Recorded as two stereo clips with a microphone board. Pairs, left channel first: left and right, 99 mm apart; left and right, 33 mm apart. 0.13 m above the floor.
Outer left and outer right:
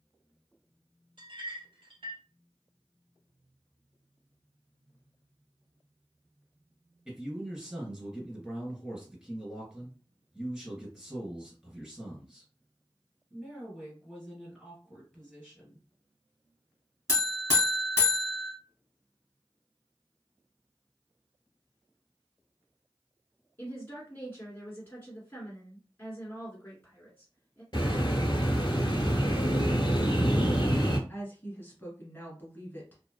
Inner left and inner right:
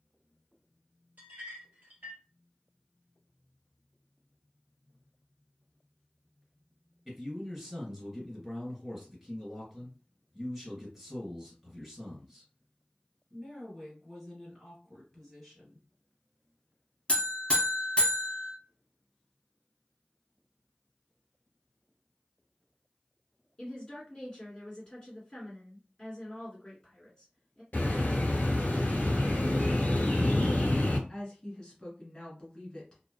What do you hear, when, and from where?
1.2 s a clink: 55° right (ahead or behind), 1.9 m
7.0 s a man speaking: 5° right (ahead or behind), 1.6 m
13.3 s a woman speaking: centre (ahead or behind), 1.6 m
17.1 s a buzzer: 30° left (ahead or behind), 1.2 m
23.6 s a woman speaking: 20° left (ahead or behind), 1.8 m
27.7 s a bird: 50° left (ahead or behind), 0.9 m
31.1 s a woman speaking: 20° left (ahead or behind), 1.2 m